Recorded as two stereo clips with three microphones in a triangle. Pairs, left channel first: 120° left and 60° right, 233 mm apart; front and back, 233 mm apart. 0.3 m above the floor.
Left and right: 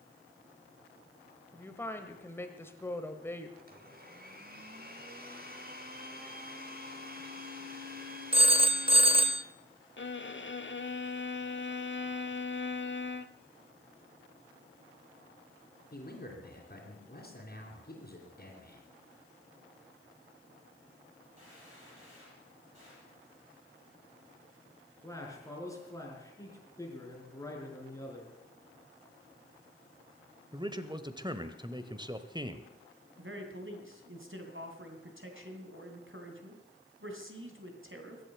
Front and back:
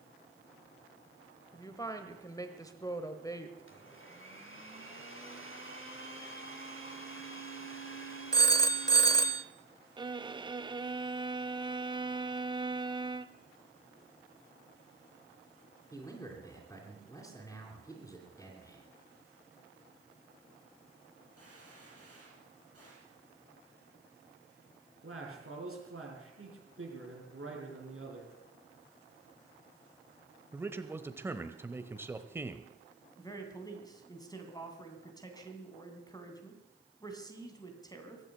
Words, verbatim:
If you find you can make this road obey you, he lingered a bit, but in less than an hour, he was at a dead end. Flash follows flash, each bigger and brighter than the other. Richard was determined to make himself king. The very police, instead of offering protection or encouragement, were seized with terror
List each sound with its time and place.
1.5 s a woman speaking: 55° left, 1.2 m
3.6 s a blender: 20° right, 2.5 m
8.3 s a phone ringing: 50° right, 0.6 m
10.0 s a violin: 110° left, 0.7 m
15.9 s a man speaking: 75° left, 3 m
21.4 s a gunshot: straight ahead, 8 m
25.0 s a man speaking: 165° right, 4.5 m
30.5 s a man speaking: 110° right, 1.0 m
33.2 s a man speaking: 70° right, 2.5 m